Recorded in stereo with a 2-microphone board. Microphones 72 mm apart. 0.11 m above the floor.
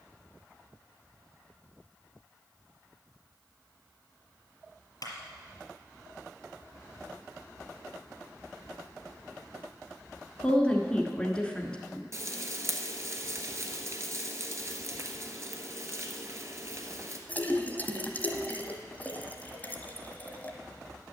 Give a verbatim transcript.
Cold and heat were indifferent.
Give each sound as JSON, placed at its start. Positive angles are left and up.
{"t": 5.0, "sound": "a clap", "side_deg": 55, "distance_m": 2.0}
{"t": 10.4, "sound": "a woman speaking", "side_deg": 10, "distance_m": 1.2}
{"t": 12.1, "sound": "frying", "side_deg": -45, "distance_m": 1.1}
{"t": 17.3, "sound": "a splash", "side_deg": 25, "distance_m": 1.0}